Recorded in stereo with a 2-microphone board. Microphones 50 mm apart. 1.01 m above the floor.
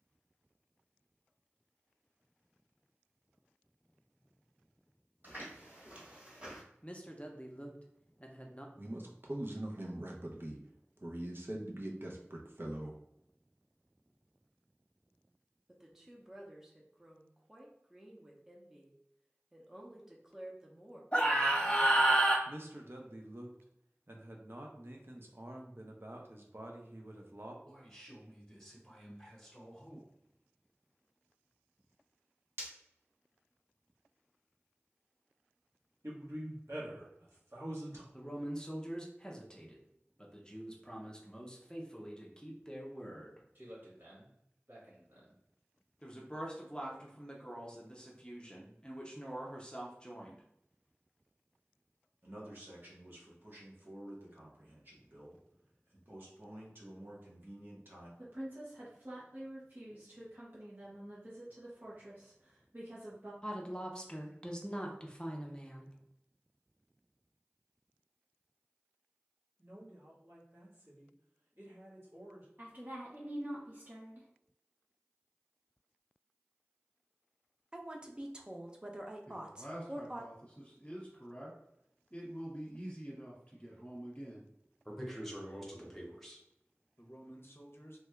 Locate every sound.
5.2 s footsteps: 45° right (ahead or behind), 1.9 m; by 6.6 s 15° right (ahead or behind), 1.1 m
6.8 s a man speaking: 25° left (ahead or behind), 0.5 m
8.8 s a man speaking: 45° right (ahead or behind), 0.6 m
15.7 s a woman speaking: 10° right (ahead or behind), 0.7 m
21.1 s a scream: 20° left (ahead or behind), 1.1 m
22.4 s a man speaking: 55° right (ahead or behind), 0.6 m
27.6 s a man speaking: 10° left (ahead or behind), 1.1 m
32.6 s breaking glass: 60° right (ahead or behind), 1.6 m
36.0 s a man speaking: 65° right (ahead or behind), 1.3 m
38.1 s a man speaking: 20° left (ahead or behind), 0.6 m
43.5 s a man speaking: 45° right (ahead or behind), 1.6 m
46.0 s a woman speaking: 20° left (ahead or behind), 0.6 m
52.2 s a man speaking: 45° right (ahead or behind), 1.0 m
58.2 s a woman speaking: 40° right (ahead or behind), 0.8 m
63.4 s a woman speaking: 20° left (ahead or behind), 0.5 m
69.6 s a woman speaking: 60° right (ahead or behind), 1.9 m
72.6 s a woman speaking: 55° right (ahead or behind), 1.2 m
77.7 s a woman speaking: 20° right (ahead or behind), 0.5 m
79.3 s a man speaking: 30° left (ahead or behind), 1.3 m
84.8 s a man speaking: 5° left (ahead or behind), 0.9 m
87.0 s a man speaking: 60° left (ahead or behind), 0.6 m